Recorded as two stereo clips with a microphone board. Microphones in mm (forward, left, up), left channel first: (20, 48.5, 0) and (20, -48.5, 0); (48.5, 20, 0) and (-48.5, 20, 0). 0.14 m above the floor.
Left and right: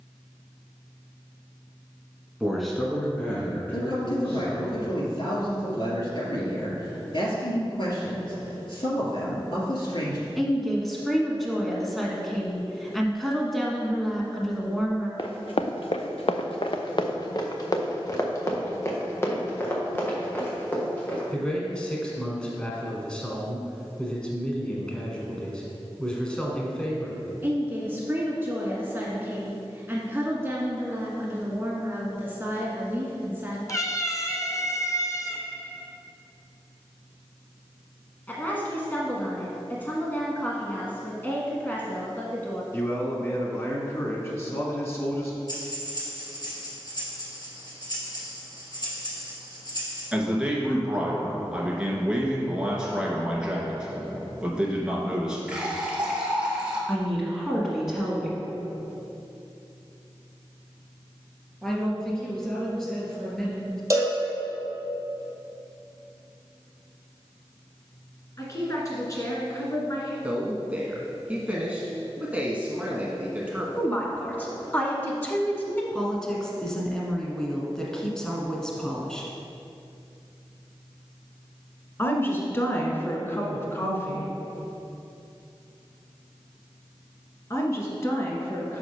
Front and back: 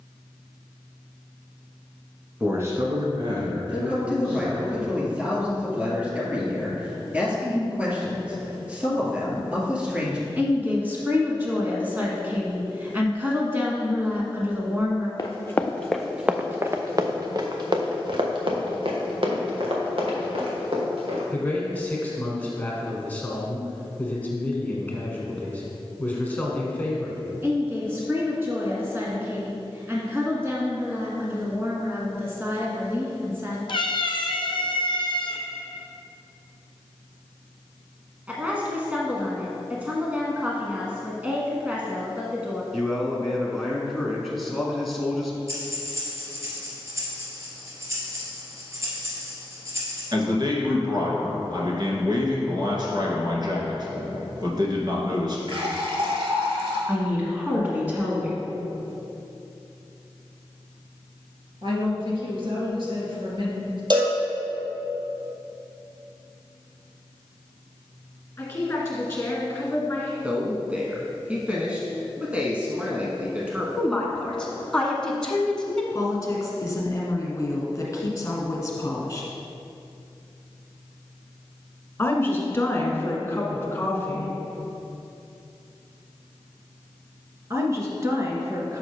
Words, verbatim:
For a stubborn pattern, The cartoons write literally thousands of letters every year, asking questions. Some of them of the strange. Amy gave a scream of joy at the sight of Katie and cuddled down in her lap under the warm rug. The great Six Months Battle of the Somme, with its million casualties, was resulting favorably. Amy gave a scream of joy at the sight of Katie and cuddled down in her lap under the warm rug with a sigh of relief and satisfaction. At last we stumbled on it, a tumble-down coffee house with A. Compresso above the door. Buell, a man of iron courage, saw that his soldiers... As the day grew brighter, I began waving the last rag of my jacket, but they did not notice me. I need hardly tell you. I don't think he was out of his head for a minute. I came back to the chair and covered my head. So there, he finished, with a smilingly determined. For my part, I am determined that politics is an emery wheel that keeps our wits polished. I'm just dying for a cup of coffee. I'm just dying for a cup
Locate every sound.
2.4 s a man speaking: 165° right, 1.1 m; by 4.7 s 155° left, 3 m
3.7 s a man speaking: 105° left, 2 m
10.4 s a woman speaking: 175° left, 1.2 m
15.2 s running footsteps: 55° left, 0.8 m; by 21.2 s 160° left, 3 m
21.3 s a man speaking: 30° left, 1.4 m
27.4 s a woman speaking: 135° right, 1.8 m
33.7 s a cat meowing: 35° left, 0.7 m
38.3 s a woman speaking: 130° left, 1.1 m
42.7 s a man speaking: 90° left, 1.2 m
45.5 s breathing: 125° left, 2.5 m
50.1 s a man speaking: 170° right, 1.8 m
55.5 s a running tap: 170° right, 1.8 m
56.9 s a woman speaking: 175° right, 1.5 m
61.6 s a woman speaking: 175° left, 2.5 m
63.9 s a cowbell: 145° right, 2.5 m
68.4 s a woman speaking: 55° left, 2.0 m
70.2 s a man speaking: 135° right, 1.0 m
73.8 s a woman speaking: 70° left, 1.2 m
75.9 s a woman speaking: 10° left, 1.4 m
82.0 s a woman speaking: 45° left, 1.3 m
87.5 s a woman speaking: 135° left, 1.5 m